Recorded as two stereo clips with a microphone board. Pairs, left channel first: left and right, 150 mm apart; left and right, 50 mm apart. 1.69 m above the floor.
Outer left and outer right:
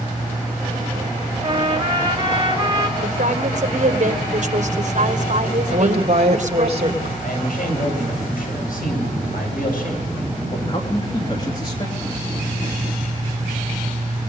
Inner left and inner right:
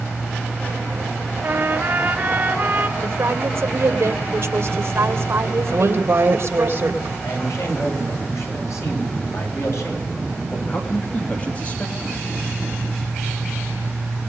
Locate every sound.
1.4 s a trumpet: 30° right (ahead or behind), 2.5 m
3.0 s a woman speaking: 55° right (ahead or behind), 1.3 m
5.7 s a woman speaking: 45° right (ahead or behind), 2.5 m
7.2 s a man speaking: 70° left (ahead or behind), 8.5 m
10.7 s a man speaking: 30° left (ahead or behind), 3 m